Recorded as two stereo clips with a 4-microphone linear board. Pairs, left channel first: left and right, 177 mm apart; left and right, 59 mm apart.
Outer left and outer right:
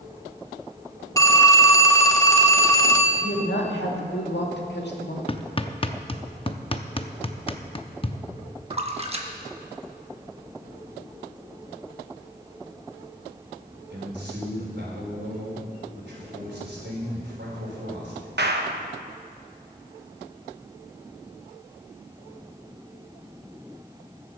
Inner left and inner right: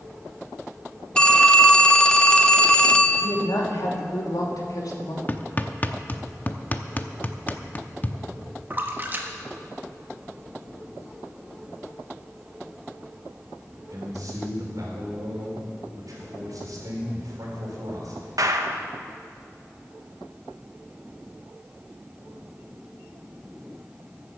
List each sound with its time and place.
1.2 s a phone ringing: 20° left (ahead or behind), 1.0 m
3.1 s a woman speaking: 80° left, 2 m
5.3 s hammering: 30° left (ahead or behind), 0.7 m
8.7 s a splash: 35° right (ahead or behind), 1.3 m
13.9 s a man speaking: 80° right, 4 m
18.4 s a clap: 75° right (ahead or behind), 1.0 m